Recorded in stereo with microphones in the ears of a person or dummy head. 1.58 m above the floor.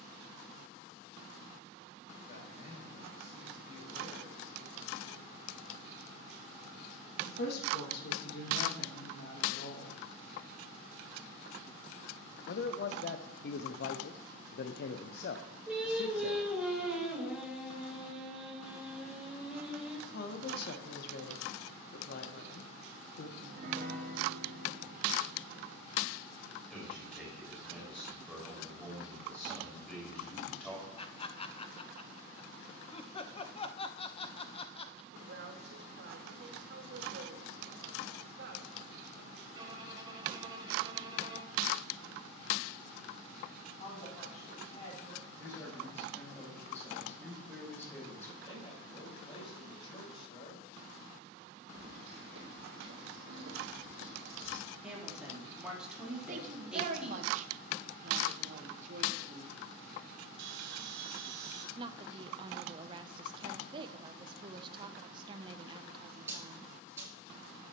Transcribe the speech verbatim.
The first course was to do nothing, not at all. Whether it was that he was invited, that he came of himself, well, the book something is ready, replied Martin. Don't you take it as medicine for an old woman with a son as big as you to talk? These arguments and others besides you clearly stated, sir. They have no place in the church, sir. Hamilton, March twenty-fifth, Thank you very eighteen. Much. Nodded Dwight joyously. Not that the Honorable Erastus cared a fig about this foolish talk of exterminating advertising signs.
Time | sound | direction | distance
2.3 | a man speaking | 45° left (ahead or behind) | 5 m
7.2 | a woman speaking | 60° left (ahead or behind) | 2.5 m
12.5 | a man speaking | 60° left (ahead or behind) | 0.7 m
15.7 | singing | 10° right (ahead or behind) | 4.5 m
20.1 | a woman speaking | 60° left (ahead or behind) | 1.5 m
23.4 | a piano | 50° right (ahead or behind) | 1.5 m
26.7 | a man speaking | 5° left (ahead or behind) | 6 m
31.0 | laughter | 30° left (ahead or behind) | 0.8 m
35.1 | a woman speaking | 60° right (ahead or behind) | 2 m
39.5 | a violin | 25° right (ahead or behind) | 2.5 m
43.8 | a woman speaking | 45° left (ahead or behind) | 4 m
45.4 | a man speaking | 10° left (ahead or behind) | 6 m
48.4 | a man speaking | 25° left (ahead or behind) | 6.5 m
51.7 | keys jangling | 70° right (ahead or behind) | 2.0 m
54.8 | a woman speaking | 10° right (ahead or behind) | 4 m
56.3 | a woman speaking | 45° right (ahead or behind) | 1.5 m
60.4 | a bell | 75° right (ahead or behind) | 1.1 m
61.8 | a woman speaking | 30° right (ahead or behind) | 0.9 m
66.3 | a dropped coin | 20° right (ahead or behind) | 3.5 m